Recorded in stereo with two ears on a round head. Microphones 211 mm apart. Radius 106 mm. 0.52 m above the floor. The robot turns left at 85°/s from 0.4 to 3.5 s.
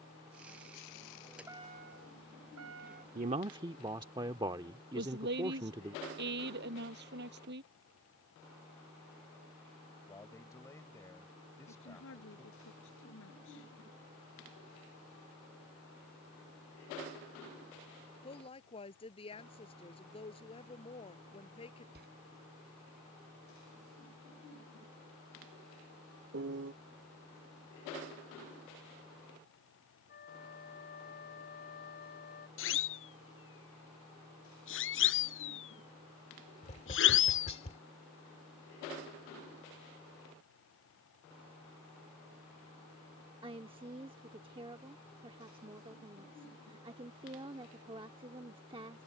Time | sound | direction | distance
1.4 | a chime | 5° right | ?
3.1 | a man speaking | 40° right (ahead or behind) | ?
5.0 | a woman speaking | 50° right (ahead or behind) | ?
10.1 | a man speaking | 15° left (ahead or behind) | ?
11.7 | a woman speaking | 55° left (ahead or behind) | ?
18.2 | a woman speaking | 25° left (ahead or behind) | ?
21.9 | a door slam | 45° right (ahead or behind) | ?
26.3 | a piano | 50° right (ahead or behind) | ?
30.1 | a flute | 45° left (ahead or behind) | ?
32.6 | a siren | 60° left (ahead or behind) | ?
36.6 | tapping | 30° left (ahead or behind) | ?
43.4 | a woman speaking | 20° right (ahead or behind) | ?